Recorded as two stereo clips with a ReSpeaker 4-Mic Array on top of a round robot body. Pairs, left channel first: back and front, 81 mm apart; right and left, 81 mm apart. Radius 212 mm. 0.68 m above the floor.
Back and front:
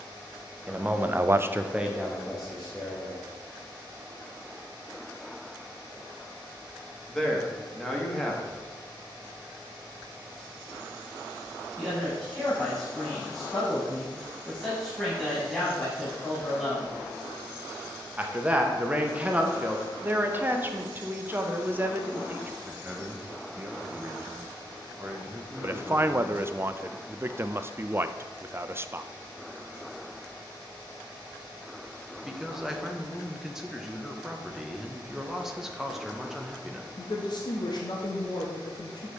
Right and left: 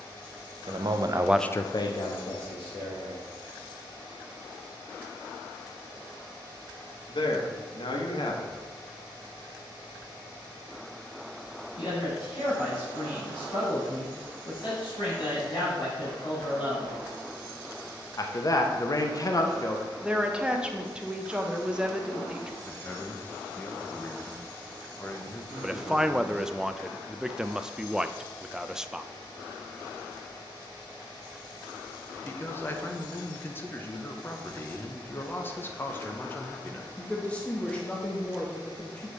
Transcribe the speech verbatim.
For a moment, I watched her fade down the dusty stairway. There, now you have it. The other, a terrified scream, struggled with me with such strength that I doubted I could hold her alone. After that, the rain cannot fill. Their attachment to each other was evidently true. But if fine weather is wanted, the victim must be white, without a spot. Because I find the woman considers you her property, and your loss has caused her much unhappiness. You could distinguish nothing more than the two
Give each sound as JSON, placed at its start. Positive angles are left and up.
{"t": 0.7, "sound": "a man speaking", "azimuth_deg": 75, "distance_m": 1.0}
{"t": 7.1, "sound": "a man speaking", "azimuth_deg": -95, "distance_m": 1.4}
{"t": 11.8, "sound": "a man speaking", "azimuth_deg": -95, "distance_m": 2.5}
{"t": 18.2, "sound": "a man speaking", "azimuth_deg": -70, "distance_m": 0.9}
{"t": 20.0, "sound": "a woman speaking", "azimuth_deg": 25, "distance_m": 1.0}
{"t": 22.6, "sound": "a man speaking", "azimuth_deg": -50, "distance_m": 1.2}
{"t": 25.6, "sound": "a man speaking", "azimuth_deg": 15, "distance_m": 0.5}
{"t": 32.2, "sound": "a man speaking", "azimuth_deg": -80, "distance_m": 1.1}
{"t": 37.0, "sound": "a woman speaking", "azimuth_deg": -165, "distance_m": 0.9}